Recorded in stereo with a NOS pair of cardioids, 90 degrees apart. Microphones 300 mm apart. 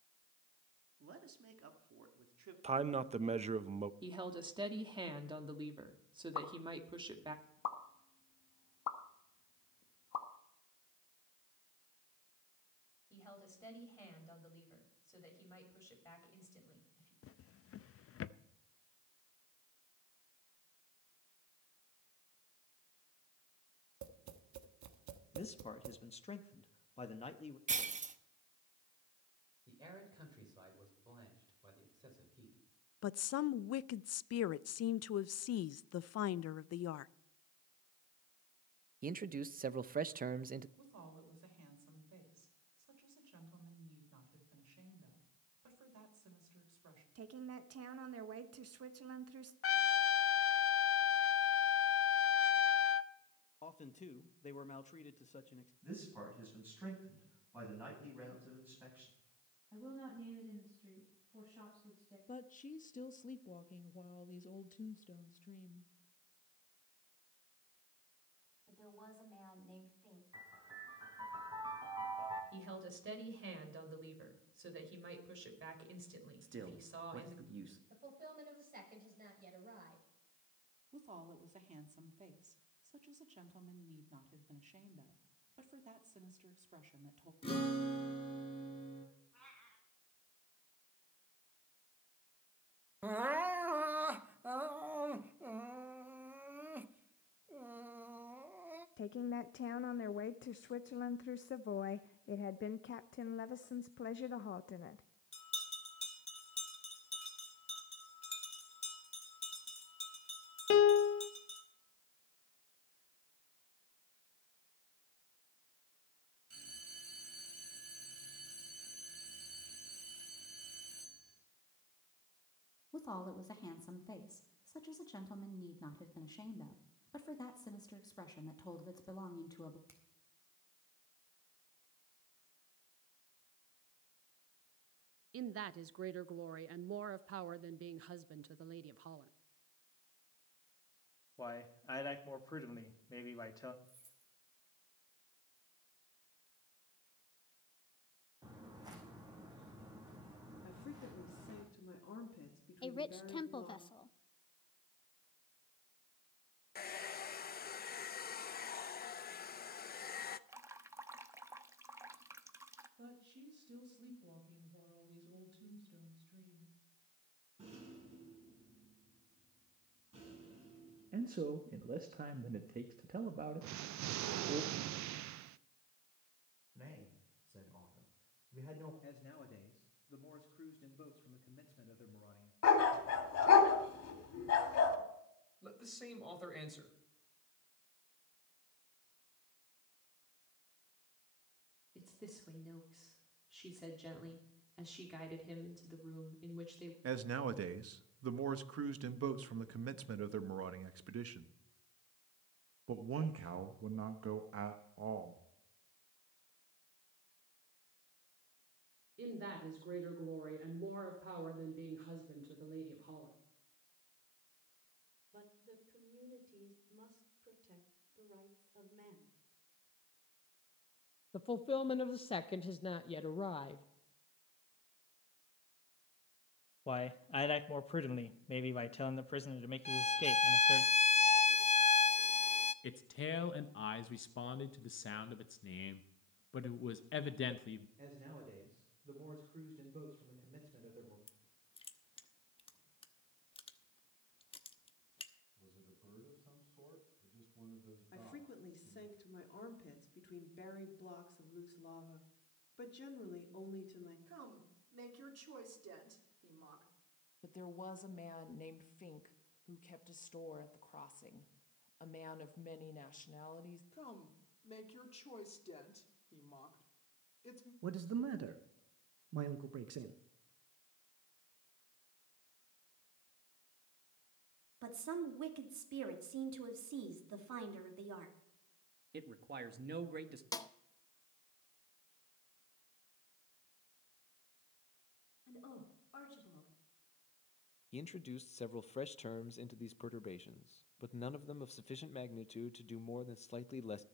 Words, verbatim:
Time not the measure of mo. He held a steady hand on the lever so that he might push it back. He held a steady hand on the lever so that he might push it back instantly. This part has been strengthened by the nightly... The arid countryside was blanched by the excessive heat. But some wicked spirit seemed to have seized the finder of the ark. He introduced several fresh terms into... Withal, it was a handsome face, such as a gentleman need not have been ashamed of, but for that sinister expression. Taking that town on their way to Switzerland through... Often, too, they were maltreated to such an extent. This part has been strengthened by the nightly rounds of inspection. I will not name it in the street, for shops would stay. But she's still sleepwalking while these old tombstones dream. But there was a man named Fink. He held a steady hand on the lever so that he might push it back instantly. Still, he saw what's in the use? The fulfillment of the second has not yet arrived. Withal, it was a handsome face, such as a gentleman need not have been ashamed of, but for that sinister expression that told... Taking that town on their way to Switzerland through Savoy, it had been Captain Levison's pleasure to halt in it. Withal, it was a handsome face, such as a gentleman need not have been ashamed of, but for that sinister expression that told of its belonging to a... In that is greater glory and more of power than being husband to the Lady of Holland. Why, I'd act more prudently, maybe by tell... I frequently sank to my armpits between a rich temple blocks. Vessel. But she's still sleepwalking while these old tombstones dream. And so, in less time than it takes to tell about it... Nay, said Autumn, we had no... As nowadays, the Moors cruised in boats from the commencement of their marauding... Let the same author answer. It's this way, Noakes, she said gently, as she guided him into the room in which they... As nowadays, the Moors cruised in boats from the commencement of their marauding expedition. But one cow would not go at all. In that is greater glory and more of power than being husband to the Lady of Holland. But the communities must protect the rights of man. The fulfillment of the second has not yet arrived. Why, I'd act more prudently, maybe by telling the prisoner to make his escape in a certain... Its tail and eyes responded to the sound of its name, but it was evidently... As nowadays, the Moors cruised in boats from the commencement of their... Was it a bird of some sort, or just one of those dogs? I frequently sank to my armpits between buried blocks of loose lava, but generally only to my... Come, make your choice, Dent, he mocked. But there was a man named Fink who kept a store at the crossing, a man of many nationalities. Come, make your choice, Dent, he mocked. It's... What is the matter? My uncle breaks in. But some wicked spirit seemed to have seized the finder of the ark. It requires no great dis... And oh, Archibald. He introduced several fresh terms into these perturbations, but none of them of sufficient magnitude to do more than slightly less...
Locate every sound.
1.0 s a man speaking: 45° right, 1.9 m; by 2.5 s 65° right, 2 m
2.6 s a man speaking: 20° right, 0.8 m
4.0 s a woman speaking: 15° right, 2 m
6.3 s a pop: 70° left, 1.6 m
13.1 s a woman speaking: 10° left, 6 m
17.2 s a drawer: 50° left, 0.6 m
24.0 s tapping: 70° right, 1.3 m
25.3 s a man speaking: 20° left, 1.1 m
27.7 s breaking glass: 25° right, 1.0 m
29.7 s a man speaking: 15° right, 6 m
33.0 s a woman speaking: 55° left, 0.5 m
39.0 s a man speaking: 30° right, 0.7 m
40.8 s a woman speaking: 65° right, 4 m
47.1 s a woman speaking: 55° right, 1.4 m
49.6 s a trumpet: 45° left, 0.8 m
53.6 s a man speaking: 25° left, 1.1 m
55.8 s a man speaking: 5° right, 9 m
59.7 s a woman speaking: 10° right, 9 m
62.3 s a woman speaking: 25° left, 1.1 m
68.7 s a woman speaking: 5° left, 7.5 m
70.3 s a piano: 15° right, 7 m
72.5 s a woman speaking: 40° right, 4 m
76.4 s a man speaking: 40° right, 1.6 m
77.9 s a woman speaking: 30° right, 7 m
80.9 s a woman speaking: 25° right, 2.5 m
87.4 s a guitar: 20° left, 4.5 m
89.3 s a cat meowing: 5° left, 6.5 m
93.0 s crying: 5° right, 0.6 m
99.0 s a woman speaking: 40° left, 0.5 m
105.3 s a bell: 20° left, 3 m
110.7 s a piano: 50° left, 0.5 m
116.5 s a bell: 55° right, 5.5 m
122.9 s a woman speaking: 15° left, 1.8 m
129.9 s a finger snap: 10° right, 4 m
135.3 s a woman speaking: 50° right, 0.6 m
141.4 s a man speaking: 10° left, 1.8 m
143.8 s keys jangling: 30° right, 4 m
148.4 s footsteps: 15° right, 4.5 m
150.6 s a woman speaking: 45° left, 2 m
152.8 s a woman speaking: 15° left, 0.6 m
156.8 s a hair dryer: 30° left, 0.6 m
160.5 s dripping: 10° right, 0.9 m
163.0 s a woman speaking: 35° right, 6.5 m
167.6 s a rattle: 20° right, 9 m
171.1 s a man speaking: 30° right, 1.2 m
173.6 s an explosion: 70° right, 0.6 m
176.8 s a man speaking: 10° right, 4.5 m
179.0 s a man speaking: 40° left, 1.9 m
182.6 s a dog barking: 60° left, 3 m
185.6 s a man speaking: straight ahead, 4.5 m
191.9 s a woman speaking: straight ahead, 3 m
197.0 s a man speaking: 50° right, 1.2 m
202.9 s a man speaking: 50° right, 1.1 m
209.2 s a woman speaking: 35° right, 3 m
215.3 s a woman speaking: 25° right, 4 m
221.3 s a woman speaking: 20° left, 0.6 m
226.9 s a man speaking: 20° left, 0.7 m
229.8 s a violin: 25° left, 0.6 m
232.8 s a man speaking: 40° left, 0.9 m
238.0 s a man speaking: 25° right, 3 m
241.3 s crushing: 20° left, 1.0 m
245.6 s a man speaking: 15° right, 7.5 m
248.1 s a woman speaking: 35° left, 3 m
254.3 s a woman speaking: 55° right, 3.5 m
257.4 s a woman speaking: 25° left, 1.5 m
263.9 s a woman speaking: 20° left, 2.5 m
267.8 s a man speaking: 55° right, 0.9 m
274.8 s a woman speaking: 70° right, 2.5 m
279.1 s a man speaking: 35° right, 1.6 m
280.5 s a snare drum: 10° left, 0.8 m
285.5 s a woman speaking: 55° left, 2.5 m
287.9 s a man speaking: 25° left, 0.6 m